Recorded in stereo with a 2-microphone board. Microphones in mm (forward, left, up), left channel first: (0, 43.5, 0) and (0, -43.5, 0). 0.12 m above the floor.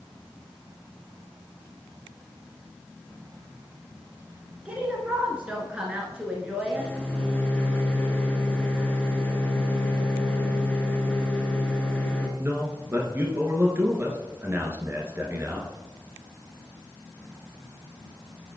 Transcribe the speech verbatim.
Pity the frogs don't come out to enjoy it. No, but you've overlooked two of us, announced Ned, stepping out.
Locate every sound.
4.7 s a woman speaking: 10° right (ahead or behind), 1.4 m
6.8 s a microwave: 15° left (ahead or behind), 1.2 m
12.4 s a man speaking: 25° right (ahead or behind), 1.6 m